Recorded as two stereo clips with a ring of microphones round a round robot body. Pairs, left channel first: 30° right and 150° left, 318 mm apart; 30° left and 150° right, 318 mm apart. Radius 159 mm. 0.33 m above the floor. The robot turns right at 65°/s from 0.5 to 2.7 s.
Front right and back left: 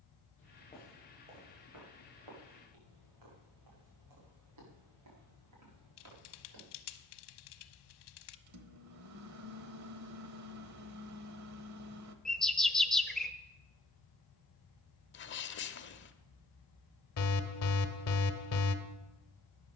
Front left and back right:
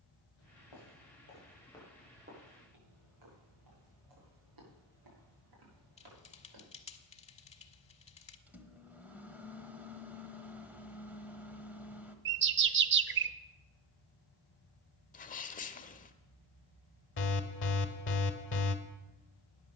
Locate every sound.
0.4 s footsteps: 25° left, 6.5 m; by 6.7 s 170° right, 8 m
6.0 s typing on a keyboard: 40° right, 0.8 m
8.5 s a microwave: 125° left, 1.1 m
12.2 s a bird: 115° right, 0.6 m
15.1 s a sneeze: 15° right, 1.0 m
17.2 s an alarm: 10° right, 1.1 m